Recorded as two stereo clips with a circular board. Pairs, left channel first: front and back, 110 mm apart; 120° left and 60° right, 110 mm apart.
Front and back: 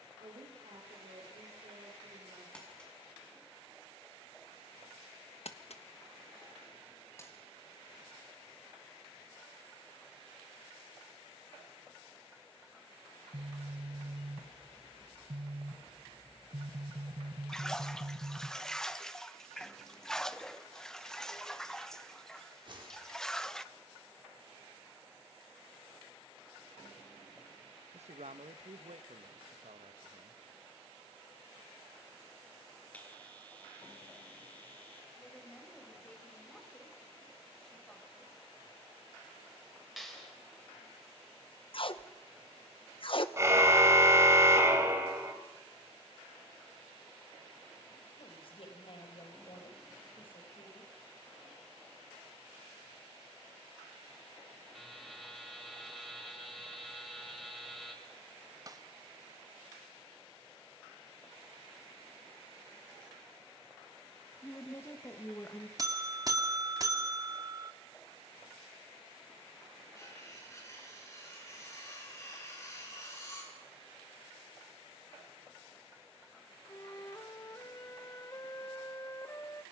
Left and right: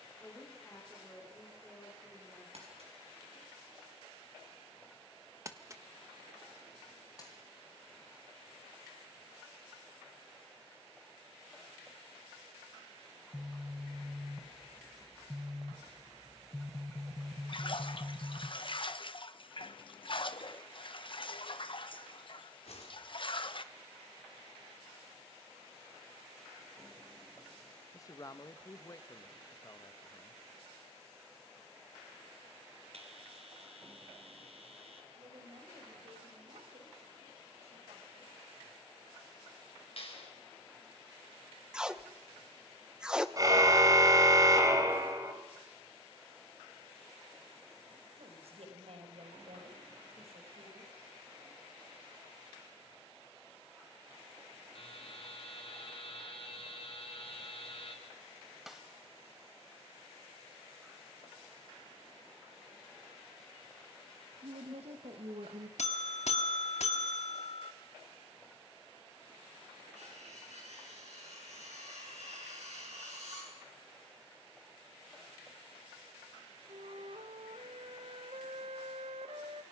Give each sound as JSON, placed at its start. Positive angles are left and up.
{"t": 0.2, "sound": "a woman speaking", "azimuth_deg": -165, "distance_m": 4.0}
{"t": 2.5, "sound": "crumpling", "azimuth_deg": -80, "distance_m": 6.5}
{"t": 5.5, "sound": "crumpling", "azimuth_deg": 0, "distance_m": 1.4}
{"t": 7.2, "sound": "a dropped coin", "azimuth_deg": 65, "distance_m": 5.0}
{"t": 13.3, "sound": "a phone buzzing", "azimuth_deg": -150, "distance_m": 2.5}
{"t": 17.5, "sound": "a splash", "azimuth_deg": 85, "distance_m": 0.8}
{"t": 22.6, "sound": "a whoosh", "azimuth_deg": 135, "distance_m": 4.0}
{"t": 27.9, "sound": "a man speaking", "azimuth_deg": 180, "distance_m": 0.9}
{"t": 32.9, "sound": "a bell", "azimuth_deg": -75, "distance_m": 3.0}
{"t": 35.1, "sound": "a woman speaking", "azimuth_deg": -80, "distance_m": 5.5}
{"t": 40.0, "sound": "a clap", "azimuth_deg": 90, "distance_m": 4.5}
{"t": 41.7, "sound": "tape being pulled", "azimuth_deg": 20, "distance_m": 0.9}
{"t": 43.4, "sound": "a car horn", "azimuth_deg": -115, "distance_m": 3.0}
{"t": 48.2, "sound": "a woman speaking", "azimuth_deg": -35, "distance_m": 4.5}
{"t": 54.8, "sound": "a buzzer", "azimuth_deg": 90, "distance_m": 3.5}
{"t": 58.7, "sound": "a snare drum", "azimuth_deg": -145, "distance_m": 1.2}
{"t": 64.4, "sound": "a woman speaking", "azimuth_deg": -70, "distance_m": 1.7}
{"t": 65.8, "sound": "a buzzer", "azimuth_deg": 125, "distance_m": 1.7}
{"t": 70.0, "sound": "cutlery clinking", "azimuth_deg": -65, "distance_m": 7.0}
{"t": 76.7, "sound": "a flute", "azimuth_deg": -60, "distance_m": 0.9}